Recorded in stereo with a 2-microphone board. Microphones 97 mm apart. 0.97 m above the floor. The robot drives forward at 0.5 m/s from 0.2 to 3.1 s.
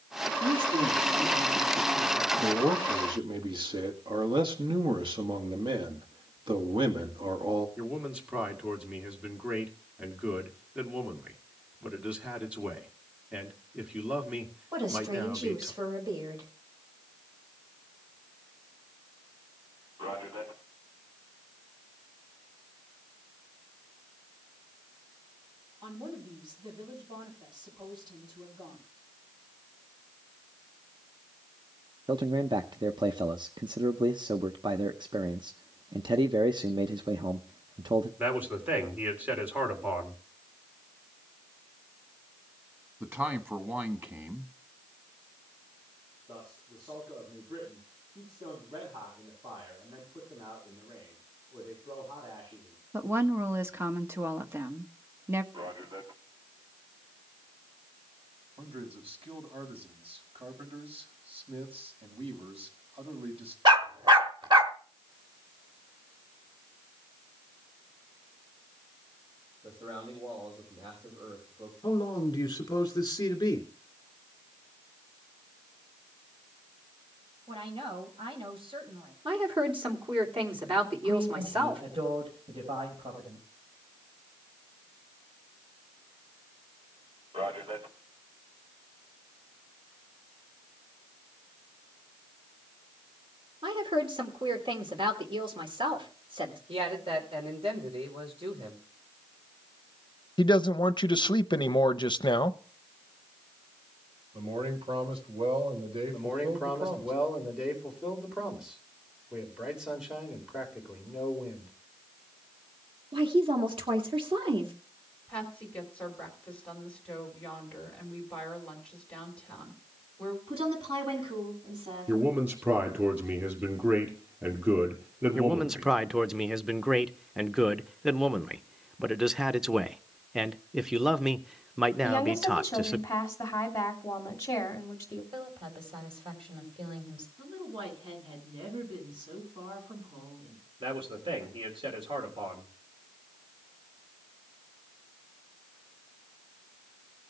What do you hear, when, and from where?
0.4 s a man speaking: 60° right (ahead or behind), 2.5 m; by 2.3 s 45° right (ahead or behind), 3 m
2.4 s a man speaking: 60° right (ahead or behind), 1.6 m; by 7.7 s 55° right (ahead or behind), 1.7 m
7.8 s a man speaking: 10° right (ahead or behind), 2.5 m
14.7 s a woman speaking: 40° right (ahead or behind), 5 m
20.0 s a man speaking: 50° right (ahead or behind), 9.5 m
25.8 s a woman speaking: 50° right (ahead or behind), 7 m
32.1 s a man speaking: 50° right (ahead or behind), 0.6 m
38.2 s a man speaking: 15° right (ahead or behind), 3 m
43.0 s a man speaking: 25° right (ahead or behind), 1.4 m
46.3 s a man speaking: 40° right (ahead or behind), 7.5 m
52.9 s a woman speaking: 25° right (ahead or behind), 1.1 m
55.5 s a man speaking: 55° right (ahead or behind), 2.5 m
58.6 s a man speaking: 85° right, 4.5 m
63.6 s a dog barking: 55° right (ahead or behind), 1.2 m
69.6 s a man speaking: 55° right (ahead or behind), 5.5 m
71.8 s a man speaking: 40° left (ahead or behind), 2.5 m
77.5 s a woman speaking: 65° right (ahead or behind), 4.5 m
79.2 s a woman speaking: 65° right (ahead or behind), 3 m
81.0 s a man speaking: 65° right (ahead or behind), 4 m
87.3 s a man speaking: 80° right, 4.5 m
93.6 s a woman speaking: 60° right (ahead or behind), 2.5 m
96.7 s a man speaking: 75° right (ahead or behind), 3.5 m
100.4 s a man speaking: 50° left (ahead or behind), 0.7 m
104.3 s a man speaking: 70° right (ahead or behind), 4 m
106.1 s a man speaking: 5° right (ahead or behind), 4.5 m
113.1 s a woman speaking: 65° right (ahead or behind), 1.9 m
115.3 s a woman speaking: 10° left (ahead or behind), 4 m
120.5 s a woman speaking: 70° right (ahead or behind), 9.5 m
122.1 s a man speaking: 25° right (ahead or behind), 2.5 m
125.3 s a man speaking: 5° right (ahead or behind), 0.5 m
132.0 s a woman speaking: 30° left (ahead or behind), 2.5 m
135.3 s a woman speaking: 70° right (ahead or behind), 4.5 m
137.4 s a woman speaking: 50° right (ahead or behind), 9 m
140.8 s a man speaking: 70° right (ahead or behind), 2.5 m